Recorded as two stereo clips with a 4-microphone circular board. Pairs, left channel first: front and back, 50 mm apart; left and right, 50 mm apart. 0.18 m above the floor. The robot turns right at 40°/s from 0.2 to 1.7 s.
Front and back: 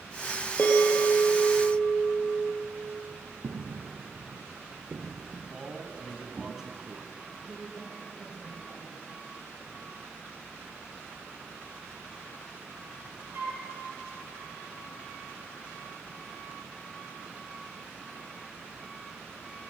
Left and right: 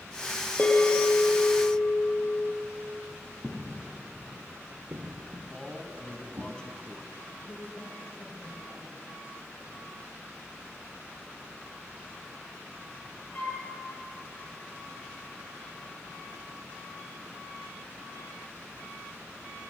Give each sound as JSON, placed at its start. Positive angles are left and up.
{"t": 0.6, "sound": "a bell", "azimuth_deg": 35, "distance_m": 2.5}
{"t": 3.4, "sound": "footsteps", "azimuth_deg": 170, "distance_m": 1.3}
{"t": 5.5, "sound": "a man speaking", "azimuth_deg": 130, "distance_m": 1.2}
{"t": 7.4, "sound": "a woman speaking", "azimuth_deg": 85, "distance_m": 5.5}
{"t": 13.3, "sound": "a flute", "azimuth_deg": 140, "distance_m": 3.5}